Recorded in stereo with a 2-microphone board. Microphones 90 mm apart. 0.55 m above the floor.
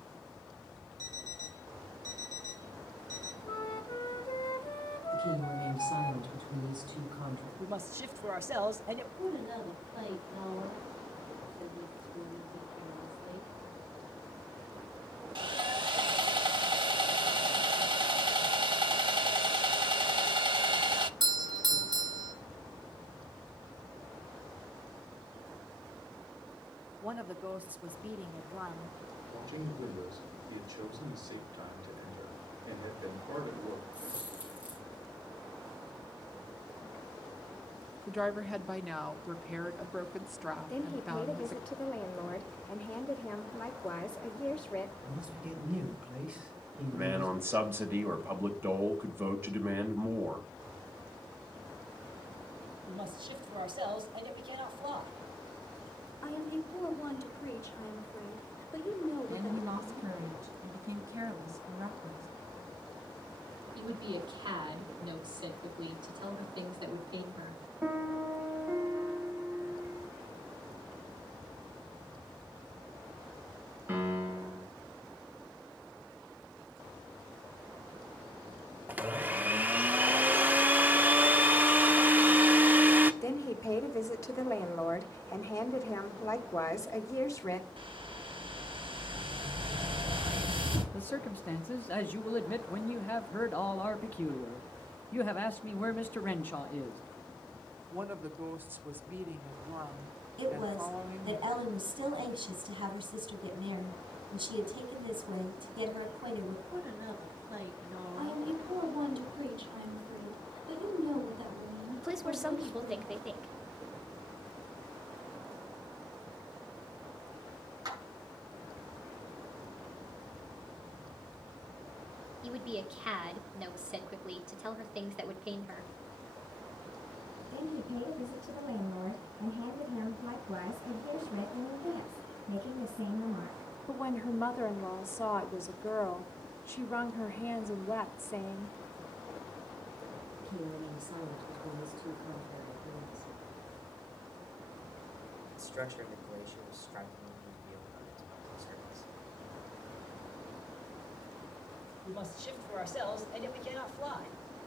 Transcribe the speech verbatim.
The king remained silent between these two contracts. We must shift for ourselves and... Put another plate, Noah. One of the ghosts was beating at one. Watching the windows, he had chosen a safe time to enter, and had been hard at work. The driver had by now repaired a broken strap. Then he paid a visit to the landlord and handed him likewise a year's rent. It must be getting near the place. The man on subsidy or public dole could vote to demand more. We must shift for ourselves, and yet we cannot fly. I am a poor one to preach, I am afraid, but you know that he lost courage and became careless and reckless. He would be a cad, notes Sid quickly, to tell her things that would pain her. Then he paid a visit to the landlord and handed him likewise a year's rent. The circumstances, as you will admit when you have heard all, are peculiar. You have asked me where Mister Renshaw is. One of the ghosts was beating at one. It was that Ellen was still anxious to have her sister get married, and she had taken this way to get her acquainted with one another. Like, no. I am a poor one to preach, I am afraid, but you know what that will mean. A place where some people think they think. He would be a cad, Noakes said quickly, to tell her things that would pain her. Then he paid a visit to the landlord and handed him likewise a year's rent in advance, making the same remark. But when her mother-in-law saw it was a girl, she wrung her hands and wept, saying, The king remained silent between these two contrary opinions. The structure of the glacier was strikingly revealed on its mountain surface. We must shift for ourselves, and yet we cannot fly.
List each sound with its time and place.
1.0 s an alarm clock: 45° right (ahead or behind), 2 m
3.4 s a flute: 60° left (ahead or behind), 1.0 m
5.1 s a woman speaking: 60° right (ahead or behind), 6.5 m
7.6 s a man speaking: 30° right (ahead or behind), 0.7 m
9.2 s a woman speaking: 60° right (ahead or behind), 5 m
15.3 s sawing: 65° right (ahead or behind), 0.6 m
21.2 s a doorbell: 55° right (ahead or behind), 1.9 m
27.0 s a woman speaking: 20° right (ahead or behind), 0.8 m
29.3 s a man speaking: 50° right (ahead or behind), 9 m
33.9 s a dropped coin: 15° right (ahead or behind), 3.5 m
38.1 s a woman speaking: centre (ahead or behind), 0.6 m
40.7 s a woman speaking: 15° left (ahead or behind), 1.2 m
45.0 s a man speaking: 10° right (ahead or behind), 3 m
46.9 s a man speaking: 30° right (ahead or behind), 2.5 m
52.9 s a man speaking: 70° right (ahead or behind), 3 m
56.2 s a woman speaking: 30° left (ahead or behind), 1.4 m
59.3 s a woman speaking: 35° right (ahead or behind), 3 m
63.8 s a woman speaking: 60° right (ahead or behind), 6 m
67.8 s a piano: 20° right (ahead or behind), 1.7 m
73.9 s a piano: 25° right (ahead or behind), 3 m
78.9 s a blender: 20° right (ahead or behind), 0.8 m
83.2 s a woman speaking: 35° left (ahead or behind), 1.2 m
87.8 s a whoosh: 85° right, 3.5 m
90.9 s a man speaking: 20° left (ahead or behind), 0.7 m
97.9 s a woman speaking: 25° right (ahead or behind), 1.0 m
100.4 s a woman speaking: 75° right (ahead or behind), 3 m
106.7 s a woman speaking: 30° right (ahead or behind), 4 m
108.2 s a woman speaking: 70° right (ahead or behind), 4.5 m
112.0 s a woman speaking: 5° right (ahead or behind), 1.1 m
117.8 s a clap: 45° right (ahead or behind), 7.5 m
122.4 s a woman speaking: 10° right (ahead or behind), 1.6 m
127.5 s a woman speaking: 40° right (ahead or behind), 6.5 m
133.9 s a woman speaking: 30° left (ahead or behind), 0.9 m
140.4 s a woman speaking: 60° right (ahead or behind), 6.5 m
145.6 s a man speaking: 40° right (ahead or behind), 2.0 m
152.0 s a man speaking: 10° left (ahead or behind), 3 m